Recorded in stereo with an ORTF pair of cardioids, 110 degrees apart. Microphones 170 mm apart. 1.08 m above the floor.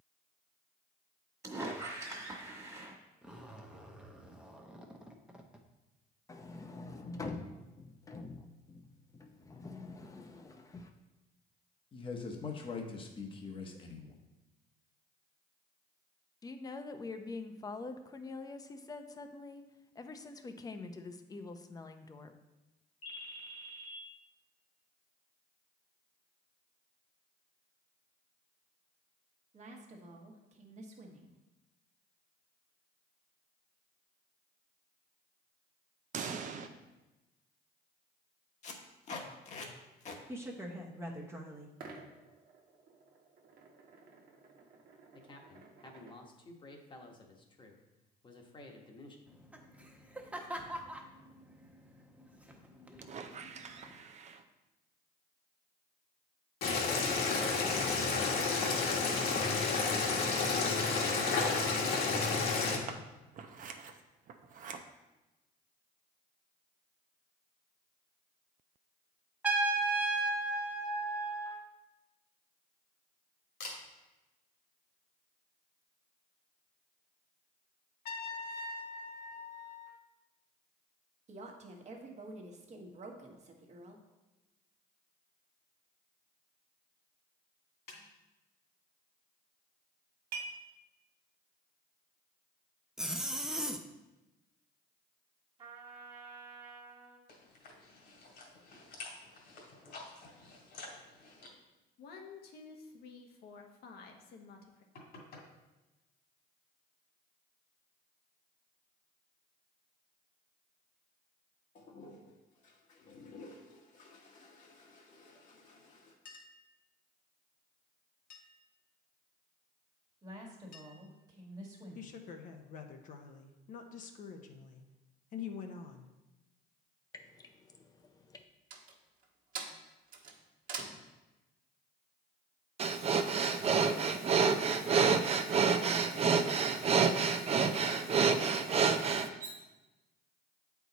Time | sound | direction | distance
1.4 | a squeak | 20° right | 1.7 m
3.2 | a zipper | 5° right | 0.8 m
6.3 | a sliding door | 20° left | 0.7 m
11.9 | a man speaking | 30° left | 1.1 m
16.4 | a woman speaking | 20° left | 0.7 m
23.0 | a ringtone | 65° left | 2.5 m
29.5 | a woman speaking | 45° right | 1.3 m
36.1 | a pop | 50° right | 0.6 m
38.6 | tape being pulled | 45° left | 1.1 m
40.3 | a woman speaking | 15° right | 1.0 m
41.8 | a dropped coin | 65° right | 1.1 m
45.1 | a man speaking | 30° left | 1.2 m
49.3 | laughter | 10° right | 1.2 m
53.0 | a squeak | 45° right | 0.6 m
56.6 | boiling | 65° left | 1.5 m
62.9 | scissors | 50° right | 0.7 m
69.4 | a trumpet | 10° right | 1.6 m
73.6 | a camera shutter | 65° left | 2 m
78.0 | a trumpet | 65° left | 0.8 m
81.3 | a woman speaking | 40° right | 1.3 m
87.9 | a snare drum | 60° left | 2 m
90.3 | dishes clattering | 70° right | 1.5 m
93.0 | a zipper | 5° right | 0.5 m
95.6 | a trumpet | 30° right | 1.6 m
97.3 | chewing | 65° left | 2 m
102.0 | a woman speaking | 70° left | 1.2 m
105.0 | knocking | 65° left | 2 m
111.8 | a toilet flushing | 50° left | 1.3 m
116.2 | a clink | 55° left | 1.1 m
120.2 | a woman speaking | 20° right | 1.6 m
122.0 | a woman speaking | 50° left | 0.8 m
127.1 | dripping | 20° left | 0.5 m
128.7 | a door slam | 55° right | 1.3 m
132.8 | breathing | 35° right | 0.6 m
139.4 | cutlery clinking | 50° right | 1.6 m